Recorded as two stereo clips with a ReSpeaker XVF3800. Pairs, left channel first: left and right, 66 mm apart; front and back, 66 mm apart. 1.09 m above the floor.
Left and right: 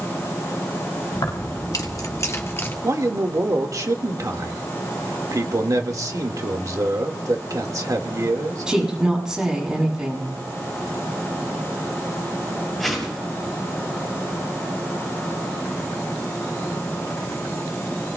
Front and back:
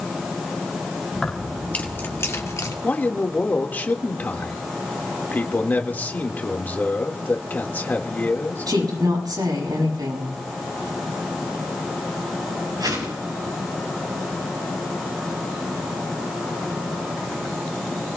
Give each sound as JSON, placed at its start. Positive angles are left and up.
{"t": 1.1, "sound": "keys jangling", "azimuth_deg": 90, "distance_m": 2.5}
{"t": 2.8, "sound": "a man speaking", "azimuth_deg": -60, "distance_m": 1.8}
{"t": 8.7, "sound": "a woman speaking", "azimuth_deg": -170, "distance_m": 8.0}
{"t": 12.8, "sound": "a whoosh", "azimuth_deg": 180, "distance_m": 7.0}